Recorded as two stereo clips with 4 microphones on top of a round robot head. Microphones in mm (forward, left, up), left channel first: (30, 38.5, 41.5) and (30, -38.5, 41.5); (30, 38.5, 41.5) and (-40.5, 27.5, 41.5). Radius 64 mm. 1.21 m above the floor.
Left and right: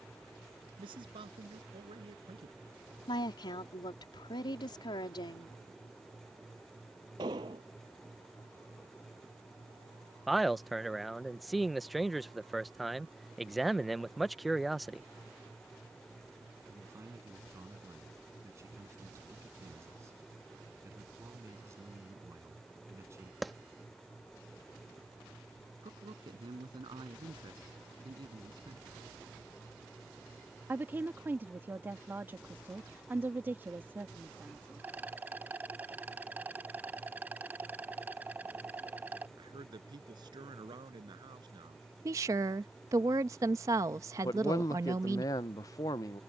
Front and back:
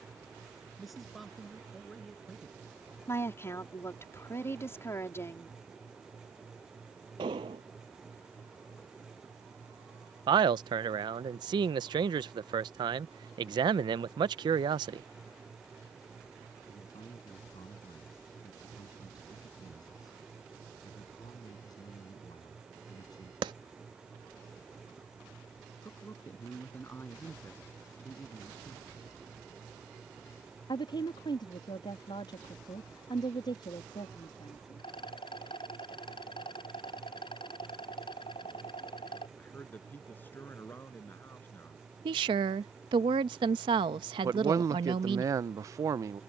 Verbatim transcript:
Missus Bompton was already acquainted. My account looked pretty discouraging. Files turned around, and seeing the strangers for the first time, examined them with much curiosity. I became acquainted with your death lodger quickly, under ridiculous circumstances. Heard the people stirring around in the house now. Be sure, the words themselves had but little or no meaning. But when looking at the man before me,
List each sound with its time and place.
0.8 s a man speaking: 80° right; by 2.6 s 75° right
3.1 s a woman speaking: 65° left
7.2 s an explosion: 135° right
10.3 s a man speaking: straight behind
16.7 s a man speaking: 35° right
23.4 s a clap: straight behind
25.8 s a man speaking: 65° right
30.7 s a woman speaking: 25° right
34.8 s a rattle: 20° right
39.4 s a man speaking: 60° right
42.0 s a woman speaking: 150° right
44.2 s a man speaking: 145° left